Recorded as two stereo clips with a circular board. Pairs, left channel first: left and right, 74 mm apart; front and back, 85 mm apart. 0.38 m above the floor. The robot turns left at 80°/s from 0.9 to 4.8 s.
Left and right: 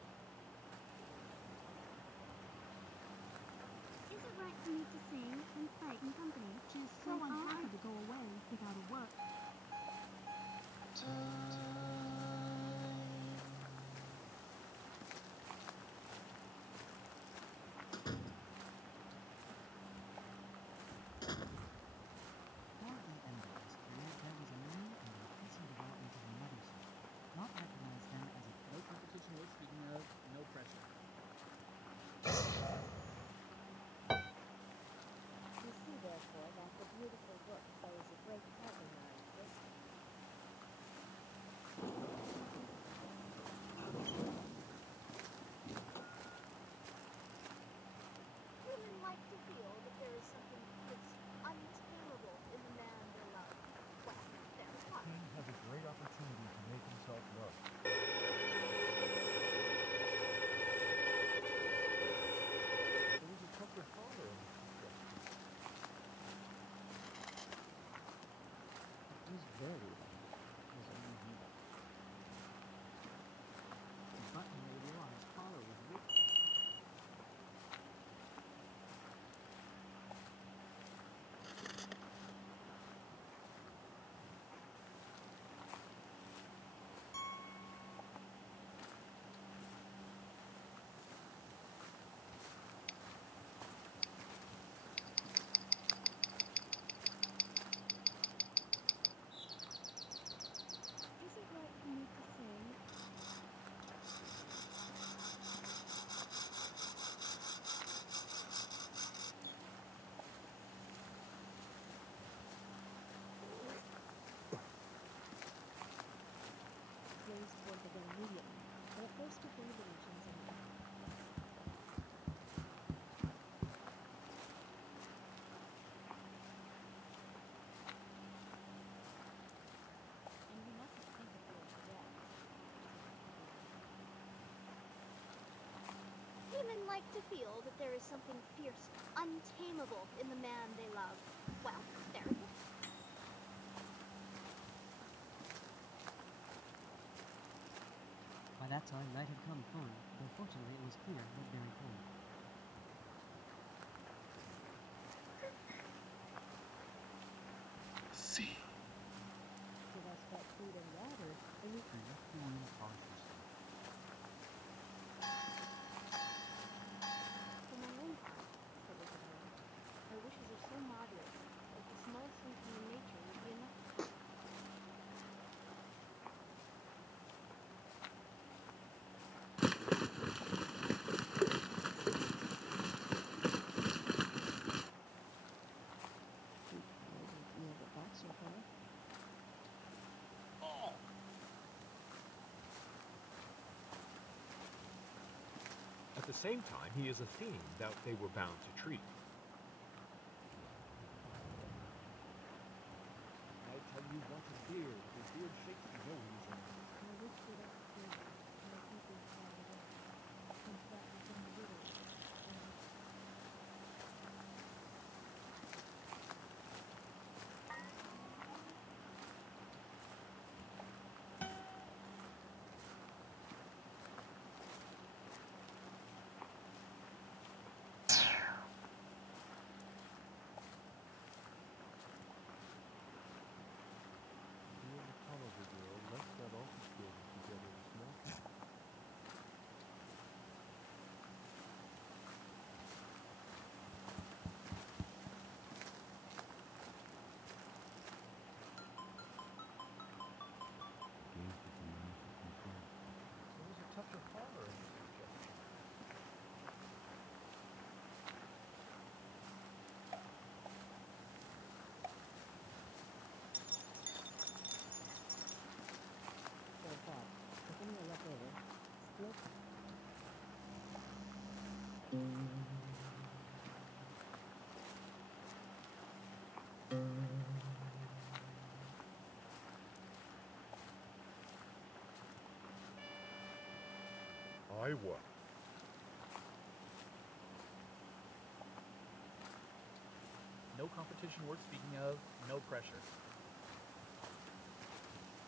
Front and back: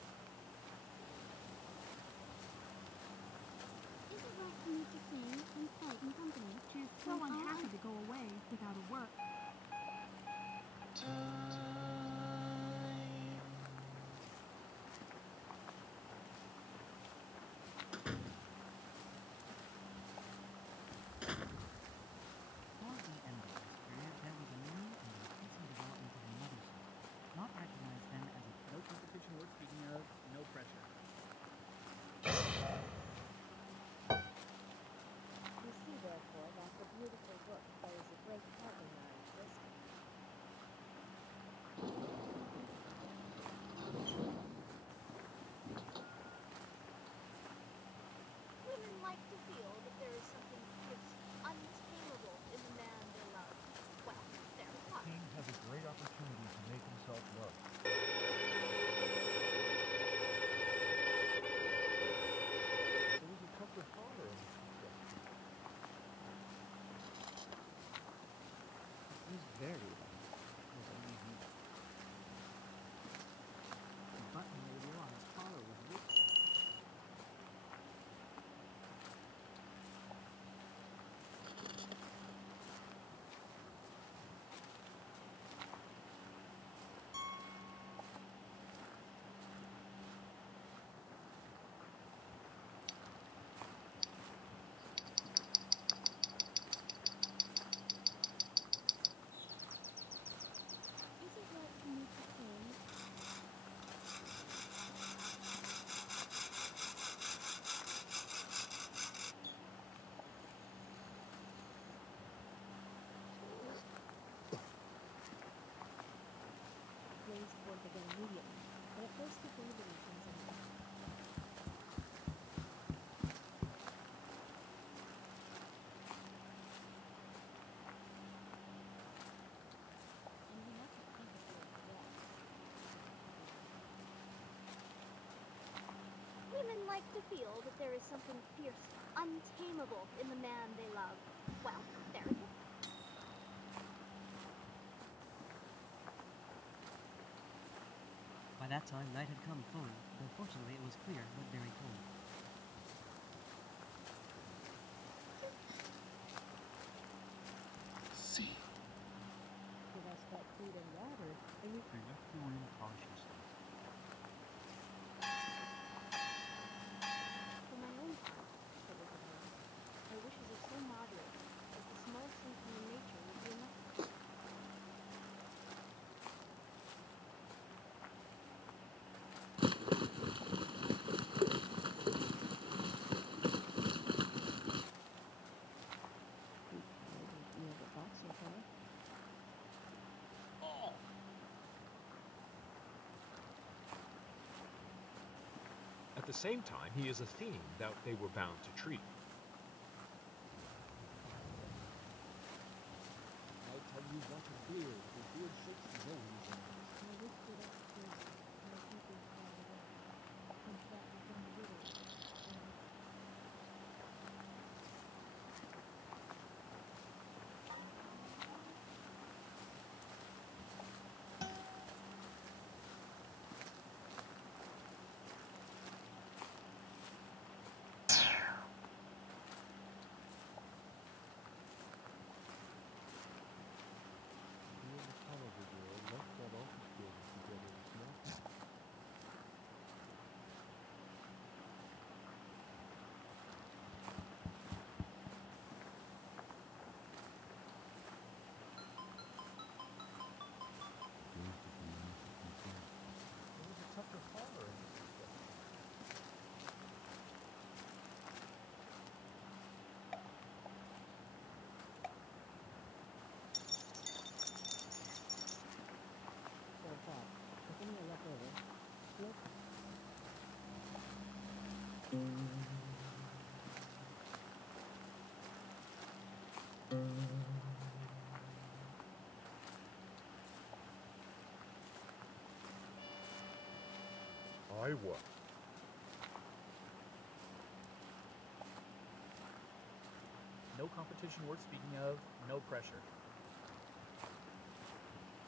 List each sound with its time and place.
4.1 s a woman speaking: 25° left; by 7.7 s 30° right
6.7 s a woman speaking: 70° left
9.2 s an alarm clock: 70° right
10.9 s singing: 100° left
17.9 s a door slam: 105° left
22.8 s a man speaking: 110° left
28.7 s a man speaking: 65° right
32.2 s an explosion: 105° left
34.1 s a piano: 165° right
35.6 s a woman speaking: 130° left
41.8 s a sliding door: 145° left
48.6 s a woman speaking: 100° left
54.9 s a man speaking: 65° left
57.9 s a violin: 60° left
63.2 s a man speaking: 120° right
67.0 s cutlery clinking: 170° left
69.1 s a man speaking: 95° left
74.2 s a man speaking: 130° left
76.1 s a bell: 25° left
81.4 s cutlery clinking: straight behind
87.1 s a piano: 135° left
92.9 s scissors: 160° left
99.3 s a doorbell: 170° right
101.2 s a woman speaking: 150° left
102.9 s sawing: 90° left
109.4 s a running tap: 130° left
113.4 s throat clearing: 30° right
117.1 s a woman speaking: 65° left
120.8 s tapping: 105° right
130.5 s a woman speaking: 5° left
136.5 s a woman speaking: 150° left
141.5 s a drawer: 135° right
142.8 s a microwave: 150° left
148.6 s a man speaking: 90° left
155.4 s a gasp: 150° left
157.8 s whispering: 10° right
159.9 s a woman speaking: 130° left
161.9 s a man speaking: 80° right
165.2 s a bell: 90° left
167.7 s a woman speaking: 55° right
174.0 s a snare drum: 175° left
179.6 s a rattle: 175° right
186.7 s a woman speaking: 65° left
190.6 s a shout: 10° right
196.2 s a man speaking: 70° left
200.5 s a whoosh: 20° left
203.6 s a man speaking: 145° left
207.0 s a woman speaking: 140° left
211.8 s keys jangling: 155° right
217.7 s a bell: 175° left
221.4 s a guitar: 150° left
228.1 s a whoosh: 125° right
234.8 s a man speaking: 165° left
238.2 s tearing paper: 135° left
243.9 s tapping: 100° right
248.8 s a ringtone: 150° left
251.2 s a man speaking: 30° left
253.6 s a man speaking: 25° right
260.1 s a pop: 80° right
263.5 s keys jangling: 75° right
266.7 s a man speaking: 30° left
269.4 s a microwave: 70° right
272.1 s a guitar: 65° right
276.9 s a guitar: 25° right
283.0 s a trumpet: 20° right
284.7 s a man speaking: 150° left
290.7 s a man speaking: 140° right